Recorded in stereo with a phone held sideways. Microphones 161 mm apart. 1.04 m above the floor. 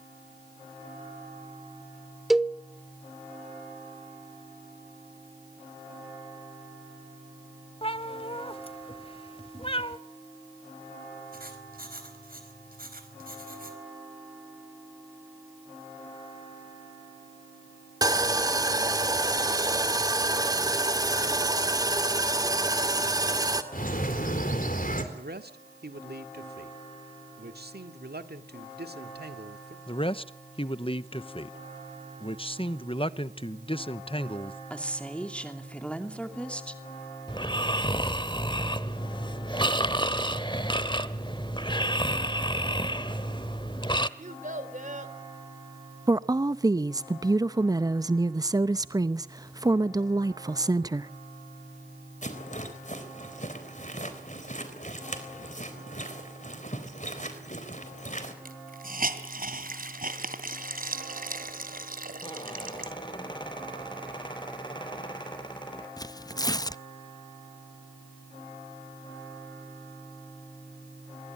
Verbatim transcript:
He would leave to fate, which seemed reluctant to disentangle. The rest he would leave to fate, which seemed reluctant to disentangle. A sage and a philanthropist? For all these, the beautiful meadows near the Soda Springs form a delightful center.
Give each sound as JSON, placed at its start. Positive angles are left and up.
{"t": 2.3, "sound": "a cowbell", "side_deg": 0, "distance_m": 1.2}
{"t": 7.8, "sound": "a cat meowing", "side_deg": 35, "distance_m": 1.0}
{"t": 11.3, "sound": "writing", "side_deg": -65, "distance_m": 4.5}
{"t": 18.0, "sound": "sawing", "side_deg": -25, "distance_m": 2.0}
{"t": 23.7, "sound": "a bird", "side_deg": 60, "distance_m": 4.0}
{"t": 25.1, "sound": "a man speaking", "side_deg": -85, "distance_m": 2.0}
{"t": 29.9, "sound": "a man speaking", "side_deg": 35, "distance_m": 0.9}
{"t": 34.7, "sound": "a woman speaking", "side_deg": 5, "distance_m": 3.0}
{"t": 37.3, "sound": "snoring", "side_deg": 30, "distance_m": 1.1}
{"t": 44.2, "sound": "a child speaking", "side_deg": -50, "distance_m": 3.0}
{"t": 46.1, "sound": "a woman speaking", "side_deg": -25, "distance_m": 0.7}
{"t": 52.2, "sound": "a rattle", "side_deg": 50, "distance_m": 4.0}
{"t": 58.5, "sound": "a hiss", "side_deg": -60, "distance_m": 2.5}
{"t": 62.2, "sound": "a squeak", "side_deg": 30, "distance_m": 4.5}
{"t": 66.0, "sound": "tearing paper", "side_deg": 25, "distance_m": 0.5}